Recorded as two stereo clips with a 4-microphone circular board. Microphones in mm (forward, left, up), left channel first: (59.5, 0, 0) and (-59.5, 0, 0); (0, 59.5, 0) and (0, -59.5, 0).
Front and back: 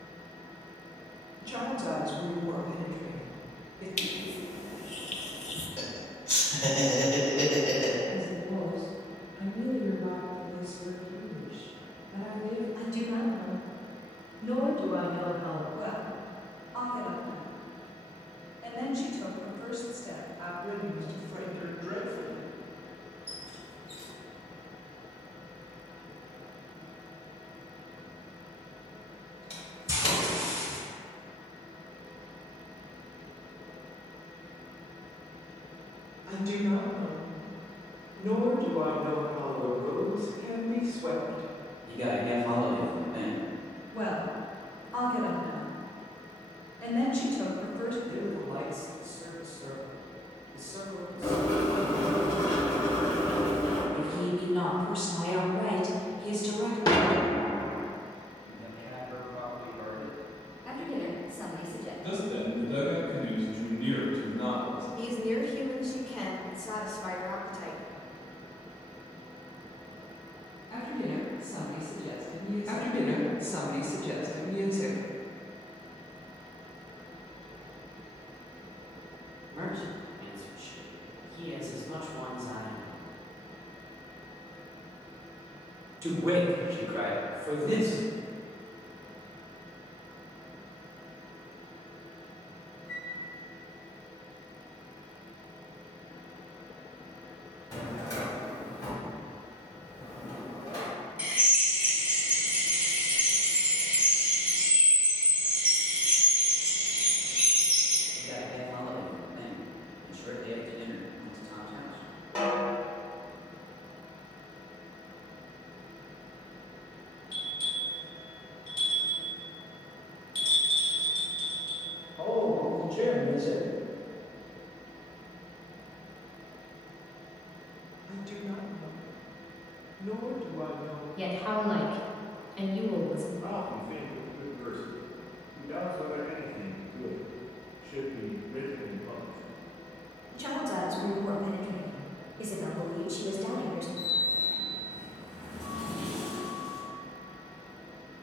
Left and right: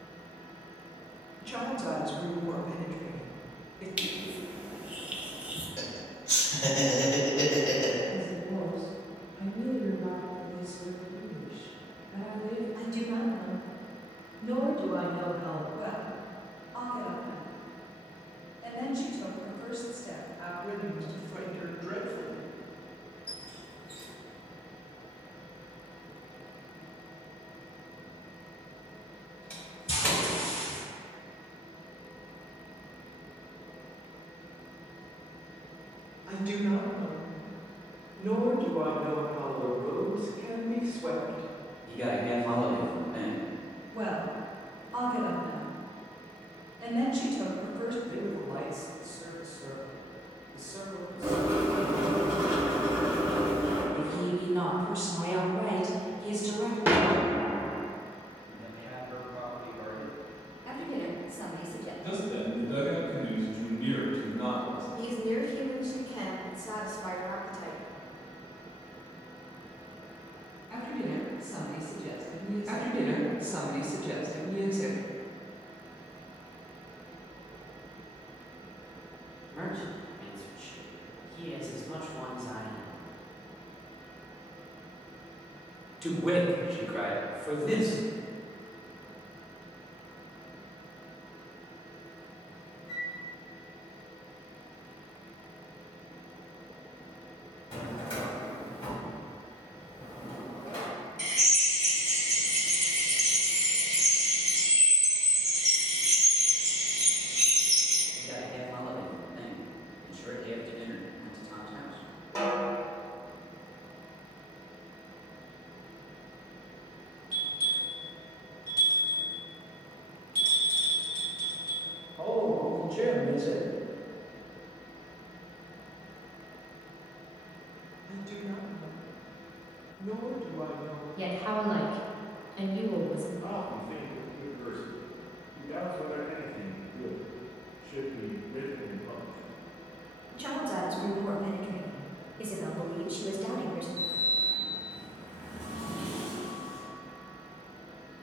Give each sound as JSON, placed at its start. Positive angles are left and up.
{"t": 1.4, "sound": "a woman speaking", "azimuth_deg": 175, "distance_m": 0.9}
{"t": 4.0, "sound": "crushing", "azimuth_deg": -10, "distance_m": 0.5}
{"t": 5.8, "sound": "laughter", "azimuth_deg": 55, "distance_m": 1.8}
{"t": 8.1, "sound": "a woman speaking", "azimuth_deg": 65, "distance_m": 1.3}
{"t": 12.8, "sound": "a woman speaking", "azimuth_deg": -50, "distance_m": 1.6}
{"t": 15.7, "sound": "a woman speaking", "azimuth_deg": 55, "distance_m": 1.9}
{"t": 20.6, "sound": "a man speaking", "azimuth_deg": 175, "distance_m": 1.1}
{"t": 23.3, "sound": "a squeak", "azimuth_deg": 15, "distance_m": 1.1}
{"t": 29.9, "sound": "frying", "azimuth_deg": 120, "distance_m": 1.2}
{"t": 36.3, "sound": "a woman speaking", "azimuth_deg": -150, "distance_m": 1.4}
{"t": 41.9, "sound": "a man speaking", "azimuth_deg": 155, "distance_m": 0.9}
{"t": 43.9, "sound": "a woman speaking", "azimuth_deg": -70, "distance_m": 1.1}
{"t": 48.0, "sound": "a man speaking", "azimuth_deg": -135, "distance_m": 1.1}
{"t": 51.2, "sound": "writing", "azimuth_deg": -50, "distance_m": 1.0}
{"t": 53.9, "sound": "a woman speaking", "azimuth_deg": -80, "distance_m": 1.6}
{"t": 56.9, "sound": "dishes clattering", "azimuth_deg": -30, "distance_m": 0.8}
{"t": 58.4, "sound": "a man speaking", "azimuth_deg": -130, "distance_m": 1.3}
{"t": 60.6, "sound": "a woman speaking", "azimuth_deg": 75, "distance_m": 1.9}
{"t": 62.0, "sound": "a man speaking", "azimuth_deg": 65, "distance_m": 1.7}
{"t": 65.0, "sound": "a woman speaking", "azimuth_deg": 80, "distance_m": 1.0}
{"t": 70.7, "sound": "a woman speaking", "azimuth_deg": 0, "distance_m": 1.6}
{"t": 72.7, "sound": "a woman speaking", "azimuth_deg": -40, "distance_m": 0.8}
{"t": 79.5, "sound": "a man speaking", "azimuth_deg": 170, "distance_m": 0.9}
{"t": 86.0, "sound": "a man speaking", "azimuth_deg": 180, "distance_m": 1.2}
{"t": 92.9, "sound": "a flute", "azimuth_deg": 0, "distance_m": 1.4}
{"t": 97.7, "sound": "a drawer", "azimuth_deg": 55, "distance_m": 1.4}
{"t": 101.2, "sound": "a drill", "azimuth_deg": -100, "distance_m": 0.7}
{"t": 108.2, "sound": "a man speaking", "azimuth_deg": 175, "distance_m": 1.4}
{"t": 112.3, "sound": "a snare drum", "azimuth_deg": 110, "distance_m": 1.3}
{"t": 117.3, "sound": "a bell", "azimuth_deg": 50, "distance_m": 1.8}
{"t": 122.2, "sound": "a woman speaking", "azimuth_deg": -65, "distance_m": 1.4}
{"t": 128.1, "sound": "a woman speaking", "azimuth_deg": -100, "distance_m": 0.8}
{"t": 131.2, "sound": "a woman speaking", "azimuth_deg": -95, "distance_m": 1.0}
{"t": 133.4, "sound": "a man speaking", "azimuth_deg": 75, "distance_m": 1.9}
{"t": 140.3, "sound": "a woman speaking", "azimuth_deg": -150, "distance_m": 0.8}
{"t": 144.0, "sound": "a sliding door", "azimuth_deg": 90, "distance_m": 1.3}